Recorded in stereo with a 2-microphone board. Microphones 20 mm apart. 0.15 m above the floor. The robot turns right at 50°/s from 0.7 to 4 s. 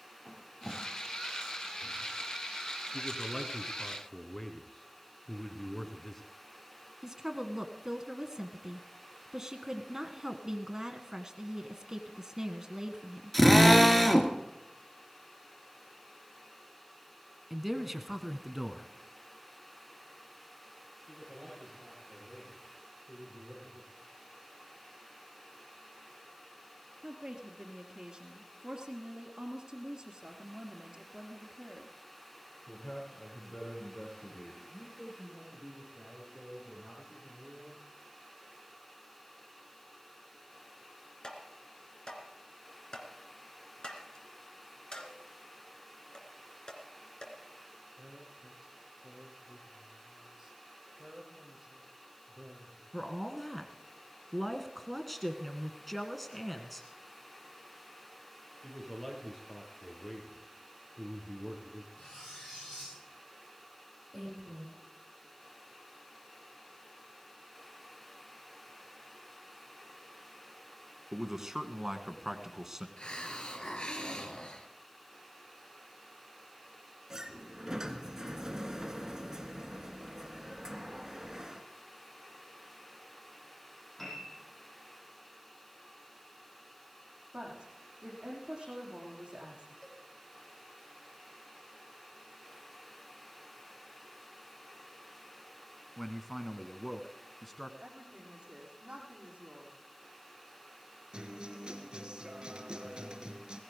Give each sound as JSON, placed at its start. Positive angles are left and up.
{"t": 0.2, "sound": "a cupboard door", "side_deg": 10, "distance_m": 5.0}
{"t": 2.9, "sound": "a man speaking", "side_deg": -5, "distance_m": 1.2}
{"t": 7.0, "sound": "a woman speaking", "side_deg": -25, "distance_m": 1.2}
{"t": 13.3, "sound": "a drill", "side_deg": 0, "distance_m": 1.7}
{"t": 17.5, "sound": "a man speaking", "side_deg": 0, "distance_m": 1.2}
{"t": 21.1, "sound": "a man speaking", "side_deg": -25, "distance_m": 6.0}
{"t": 27.0, "sound": "a woman speaking", "side_deg": -45, "distance_m": 1.6}
{"t": 32.7, "sound": "a man speaking", "side_deg": 70, "distance_m": 6.5}
{"t": 34.7, "sound": "a man speaking", "side_deg": 55, "distance_m": 5.5}
{"t": 41.2, "sound": "tapping", "side_deg": 45, "distance_m": 2.5}
{"t": 48.0, "sound": "a man speaking", "side_deg": -5, "distance_m": 5.0}
{"t": 52.9, "sound": "a woman speaking", "side_deg": 0, "distance_m": 1.3}
{"t": 58.6, "sound": "a man speaking", "side_deg": 10, "distance_m": 5.0}
{"t": 62.0, "sound": "cutlery clinking", "side_deg": 40, "distance_m": 8.0}
{"t": 64.1, "sound": "a woman speaking", "side_deg": 5, "distance_m": 7.5}
{"t": 71.1, "sound": "a man speaking", "side_deg": -25, "distance_m": 1.2}
{"t": 73.0, "sound": "a hiss", "side_deg": 55, "distance_m": 2.0}
{"t": 77.1, "sound": "a sliding door", "side_deg": -30, "distance_m": 1.3}
{"t": 84.0, "sound": "a piano", "side_deg": 20, "distance_m": 7.5}
{"t": 87.3, "sound": "a woman speaking", "side_deg": -40, "distance_m": 6.5}
{"t": 89.8, "sound": "a cowbell", "side_deg": 20, "distance_m": 3.0}
{"t": 96.0, "sound": "a man speaking", "side_deg": 10, "distance_m": 1.1}
{"t": 97.8, "sound": "a woman speaking", "side_deg": -45, "distance_m": 5.5}
{"t": 101.1, "sound": "a guitar", "side_deg": -50, "distance_m": 1.6}